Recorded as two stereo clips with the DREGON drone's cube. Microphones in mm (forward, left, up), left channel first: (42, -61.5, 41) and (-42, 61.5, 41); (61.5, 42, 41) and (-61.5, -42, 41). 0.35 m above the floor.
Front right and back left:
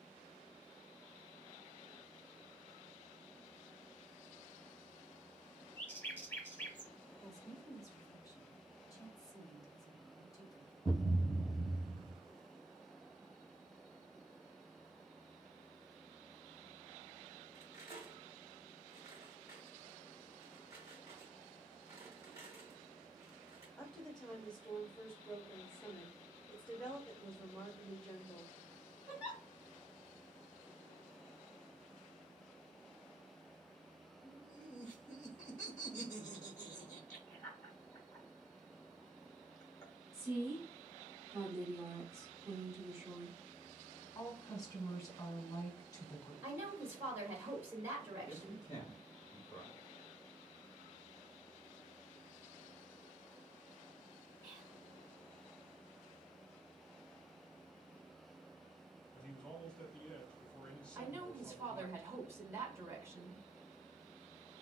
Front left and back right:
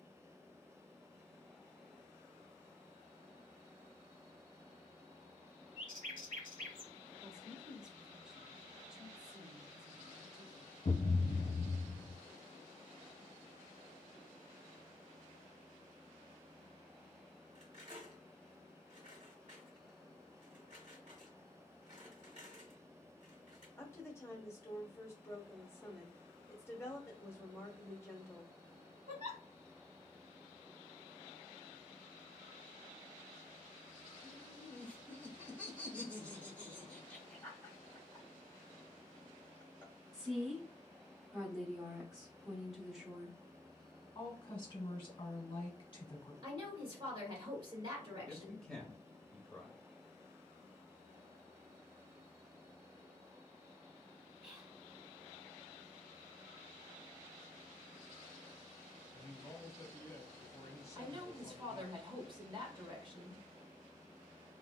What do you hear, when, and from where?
5.8 s a bird: 130° right, 1.0 m
7.2 s a woman speaking: 70° right, 0.9 m
10.8 s a thud: 35° left, 0.5 m
17.6 s cutlery clinking: 170° right, 1.5 m
23.8 s a woman speaking: 15° left, 1.0 m
29.1 s a giggle: 165° right, 1.6 m
34.2 s laughter: 30° right, 0.8 m
40.1 s a woman speaking: 135° left, 1.3 m
44.1 s a woman speaking: 5° right, 1.2 m
46.4 s a woman speaking: 170° right, 1.7 m
48.3 s a man speaking: 40° right, 1.0 m
54.4 s whispering: 170° left, 1.5 m
59.1 s a man speaking: 15° left, 1.2 m
61.0 s a woman speaking: 175° right, 1.1 m